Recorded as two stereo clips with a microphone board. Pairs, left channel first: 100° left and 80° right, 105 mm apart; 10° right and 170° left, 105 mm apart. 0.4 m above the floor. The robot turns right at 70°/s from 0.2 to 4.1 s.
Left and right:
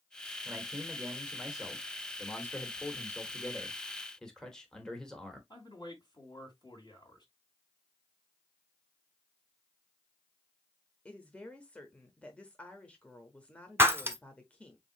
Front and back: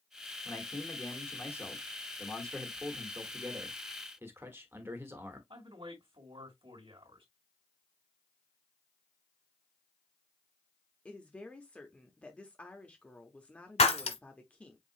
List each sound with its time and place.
0.5 s a man speaking: 80° right, 1.4 m; by 5.4 s 175° left, 1.4 m
5.5 s a man speaking: 145° left, 3 m
11.1 s a woman speaking: 45° left, 0.9 m
13.8 s breaking glass: 10° right, 1.1 m